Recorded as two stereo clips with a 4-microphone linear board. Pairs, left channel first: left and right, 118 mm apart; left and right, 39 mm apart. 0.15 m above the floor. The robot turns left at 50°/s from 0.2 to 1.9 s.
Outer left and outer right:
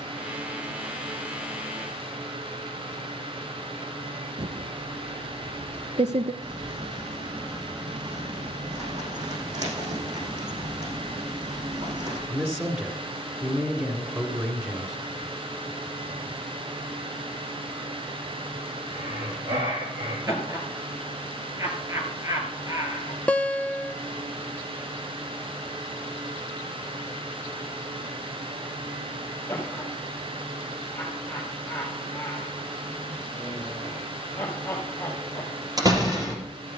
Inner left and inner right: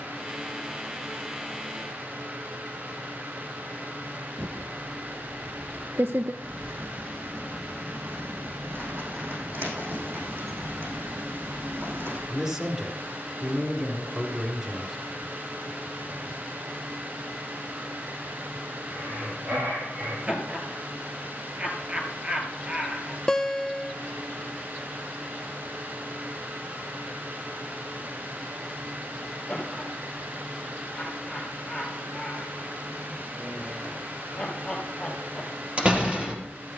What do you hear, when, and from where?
4.4 s typing on a keyboard: 65° right (ahead or behind), 0.6 m
6.4 s crumpling: 75° right (ahead or behind), 6.5 m
12.3 s a man speaking: 20° right (ahead or behind), 1.7 m
18.9 s breathing: 80° right, 3 m
20.3 s laughter: 25° right (ahead or behind), 2.5 m
23.3 s a guitar: 10° left (ahead or behind), 0.6 m
29.5 s laughter: 20° left (ahead or behind), 3 m
35.8 s a door slam: 30° right (ahead or behind), 3 m